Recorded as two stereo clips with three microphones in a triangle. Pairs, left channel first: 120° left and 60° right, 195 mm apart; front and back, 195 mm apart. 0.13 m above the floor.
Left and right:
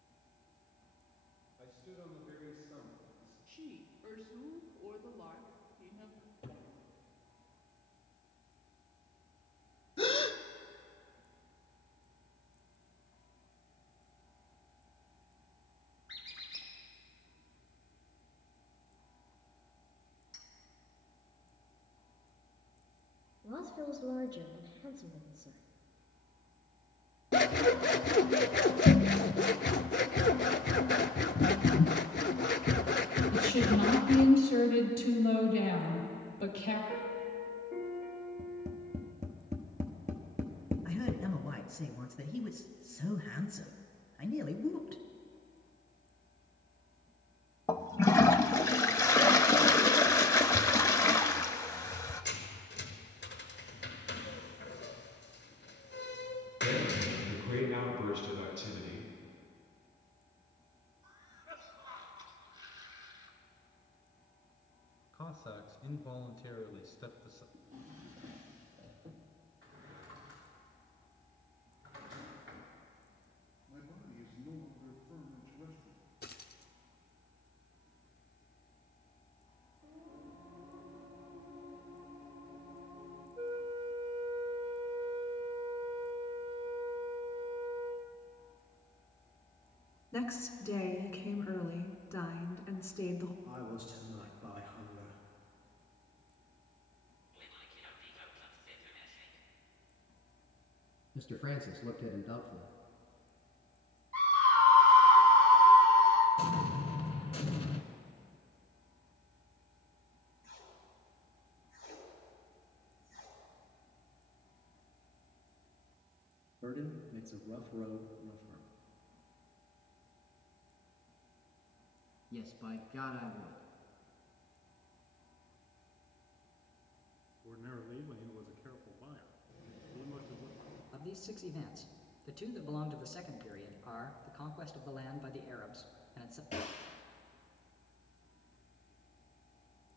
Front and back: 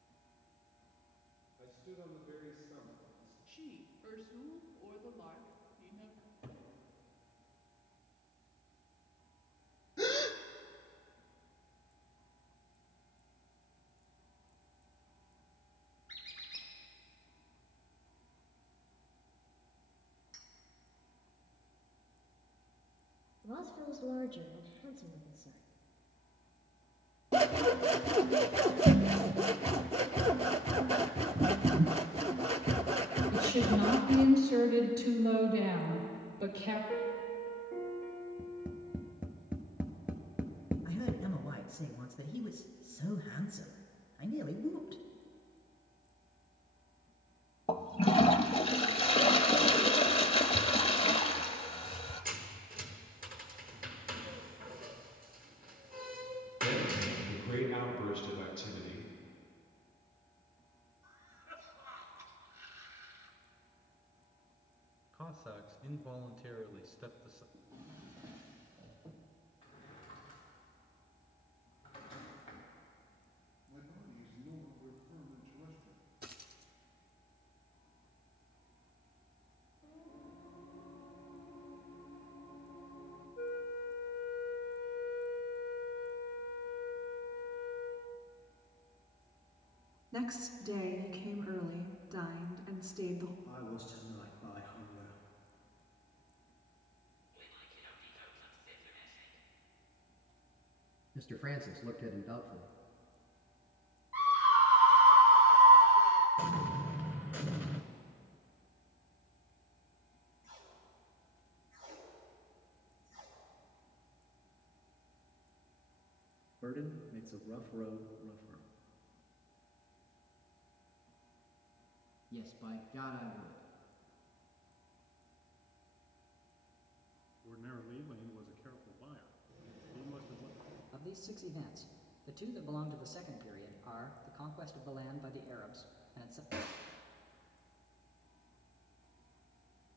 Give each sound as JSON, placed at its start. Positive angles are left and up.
{"t": 1.6, "sound": "a man speaking", "azimuth_deg": -145, "distance_m": 3.5}
{"t": 3.5, "sound": "a woman speaking", "azimuth_deg": -95, "distance_m": 3.0}
{"t": 6.2, "sound": "a cupboard door", "azimuth_deg": 180, "distance_m": 4.0}
{"t": 10.0, "sound": "a gasp", "azimuth_deg": 65, "distance_m": 0.6}
{"t": 16.1, "sound": "a squeak", "azimuth_deg": -50, "distance_m": 3.0}
{"t": 20.3, "sound": "a clink", "azimuth_deg": -175, "distance_m": 3.0}
{"t": 23.4, "sound": "a woman speaking", "azimuth_deg": -120, "distance_m": 1.6}
{"t": 27.3, "sound": "scissors", "azimuth_deg": 130, "distance_m": 0.5}
{"t": 33.3, "sound": "a woman speaking", "azimuth_deg": 155, "distance_m": 3.5}
{"t": 36.9, "sound": "a piano", "azimuth_deg": -80, "distance_m": 2.0}
{"t": 38.4, "sound": "tapping", "azimuth_deg": -100, "distance_m": 1.0}
{"t": 40.9, "sound": "a man speaking", "azimuth_deg": 40, "distance_m": 1.1}
{"t": 47.7, "sound": "a toilet flushing", "azimuth_deg": 50, "distance_m": 0.6}
{"t": 51.8, "sound": "a squeak", "azimuth_deg": 140, "distance_m": 1.1}
{"t": 56.6, "sound": "a man speaking", "azimuth_deg": -60, "distance_m": 5.5}
{"t": 61.0, "sound": "a cough", "azimuth_deg": -115, "distance_m": 2.0}
{"t": 65.1, "sound": "a man speaking", "azimuth_deg": 105, "distance_m": 1.1}
{"t": 67.5, "sound": "a drawer", "azimuth_deg": -105, "distance_m": 2.0}
{"t": 69.6, "sound": "a drawer", "azimuth_deg": -60, "distance_m": 4.0}
{"t": 73.7, "sound": "a man speaking", "azimuth_deg": -130, "distance_m": 3.0}
{"t": 76.2, "sound": "a dropped coin", "azimuth_deg": 150, "distance_m": 0.9}
{"t": 79.8, "sound": "singing", "azimuth_deg": -75, "distance_m": 4.5}
{"t": 83.4, "sound": "a flute", "azimuth_deg": -10, "distance_m": 0.8}
{"t": 90.1, "sound": "a woman speaking", "azimuth_deg": 170, "distance_m": 1.3}
{"t": 93.4, "sound": "a man speaking", "azimuth_deg": -65, "distance_m": 2.0}
{"t": 97.3, "sound": "whispering", "azimuth_deg": -145, "distance_m": 4.0}
{"t": 101.2, "sound": "a man speaking", "azimuth_deg": 100, "distance_m": 1.2}
{"t": 104.1, "sound": "a scream", "azimuth_deg": -100, "distance_m": 4.5}
{"t": 106.4, "sound": "an explosion", "azimuth_deg": 110, "distance_m": 1.1}
{"t": 110.4, "sound": "tape being pulled", "azimuth_deg": 150, "distance_m": 4.0}
{"t": 116.6, "sound": "a man speaking", "azimuth_deg": -105, "distance_m": 2.0}
{"t": 122.3, "sound": "a man speaking", "azimuth_deg": 35, "distance_m": 1.4}
{"t": 127.4, "sound": "a man speaking", "azimuth_deg": -105, "distance_m": 1.0}
{"t": 129.5, "sound": "boiling", "azimuth_deg": 160, "distance_m": 3.5}
{"t": 130.9, "sound": "a man speaking", "azimuth_deg": -160, "distance_m": 1.3}
{"t": 136.5, "sound": "a gunshot", "azimuth_deg": 170, "distance_m": 0.8}